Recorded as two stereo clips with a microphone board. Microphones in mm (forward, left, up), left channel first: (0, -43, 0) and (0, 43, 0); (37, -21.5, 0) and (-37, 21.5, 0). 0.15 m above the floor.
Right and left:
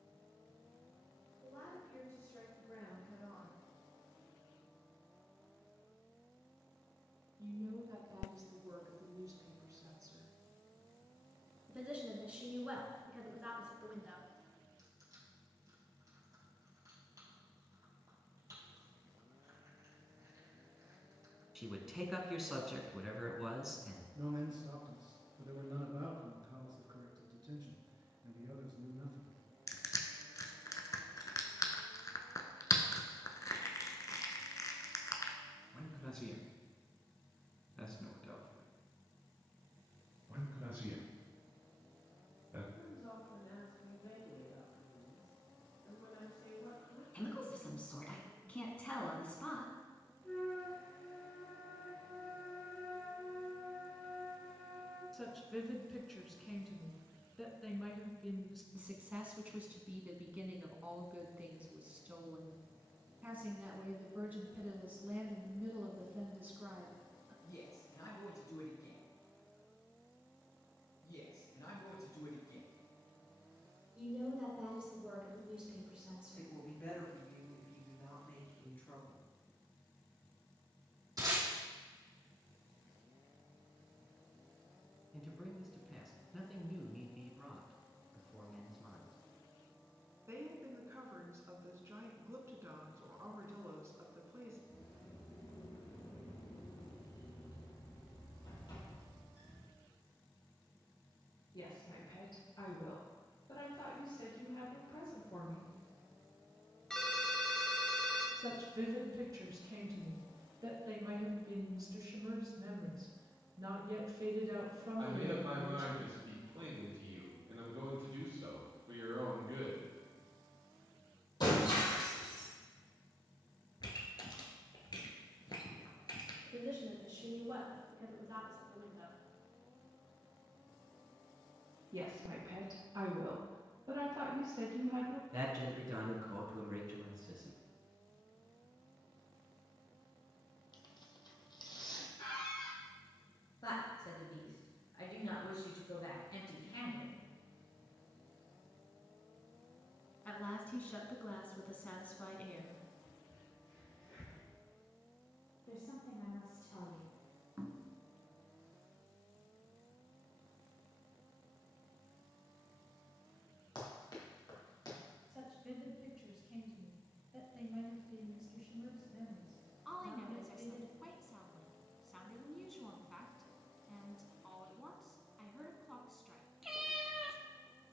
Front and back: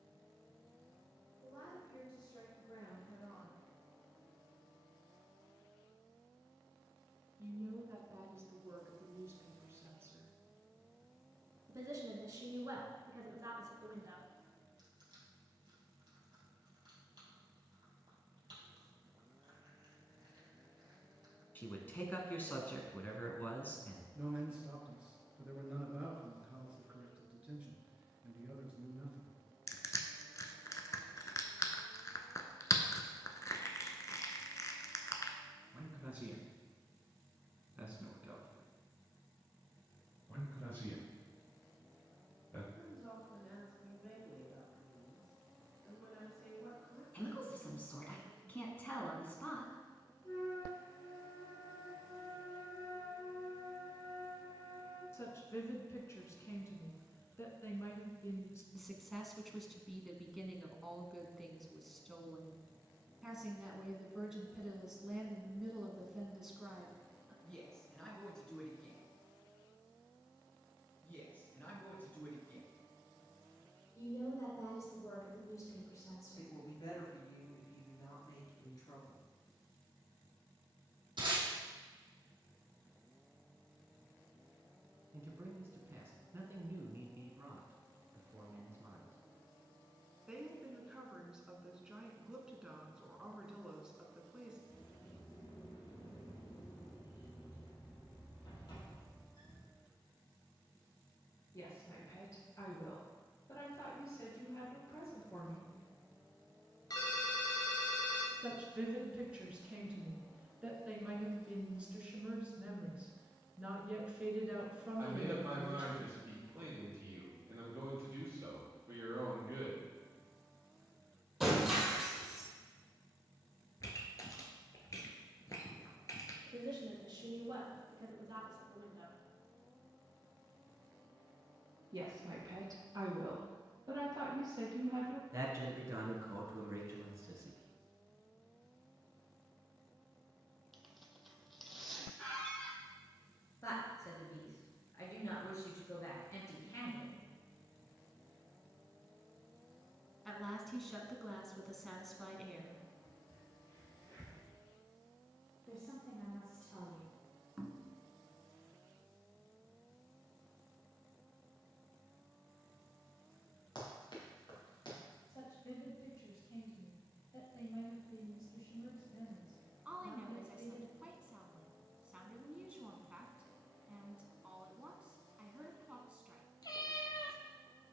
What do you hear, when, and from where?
1.4 s a woman speaking: 50° right, 2.5 m; by 3.6 s 15° right, 3 m
7.4 s a woman speaking: 105° left, 1.4 m
11.7 s a woman speaking: 155° left, 1.7 m
14.8 s crushing: 130° left, 3.5 m
21.6 s a man speaking: 10° left, 1.2 m
24.1 s a man speaking: 80° left, 2 m
29.7 s crushing: 60° right, 0.8 m
35.7 s a man speaking: 160° right, 1.8 m
40.3 s a man speaking: 30° left, 3.5 m
42.7 s a woman speaking: 115° right, 2.5 m
47.1 s a woman speaking: 50° right, 1.3 m
50.2 s a flute: 20° right, 2.5 m
55.1 s a woman speaking: straight ahead, 1.3 m
58.7 s a woman speaking: 55° left, 1.0 m
63.2 s a woman speaking: 75° left, 1.0 m
67.4 s a man speaking: 110° right, 1.9 m
71.0 s a man speaking: 90° right, 2 m
74.0 s a woman speaking: 15° left, 3 m
76.3 s a woman speaking: 30° right, 2.5 m
81.2 s tape being pulled: 135° left, 2.5 m
85.1 s a man speaking: 175° left, 1.4 m
90.3 s a woman speaking: 75° left, 1.4 m
94.7 s a sliding door: 60° right, 3 m
101.5 s a woman speaking: 75° right, 3 m
106.9 s a ringtone: 10° right, 1.4 m
108.4 s a woman speaking: 80° left, 1.9 m
115.0 s a man speaking: 95° left, 3.5 m
121.4 s breaking glass: 120° right, 2.5 m
123.8 s a pop: 70° right, 1.2 m
126.5 s a woman speaking: 125° left, 3 m
131.9 s a woman speaking: 110° left, 3.5 m
135.3 s a man speaking: 110° left, 2 m
140.7 s tearing paper: 120° right, 0.9 m
142.2 s a squeak: 105° right, 1.9 m
143.6 s a woman speaking: 75° right, 2.5 m
150.2 s a woman speaking: 115° right, 1.1 m
153.1 s a crack: 75° right, 2.5 m
155.7 s a woman speaking: 110° right, 1.7 m
157.6 s knocking: 75° left, 1.2 m
163.8 s running footsteps: 60° right, 3.5 m; by 165.0 s 50° right, 4 m
165.3 s a woman speaking: 10° left, 3.5 m
169.8 s a woman speaking: 175° right, 1.0 m
176.6 s a cat meowing: 5° left, 0.7 m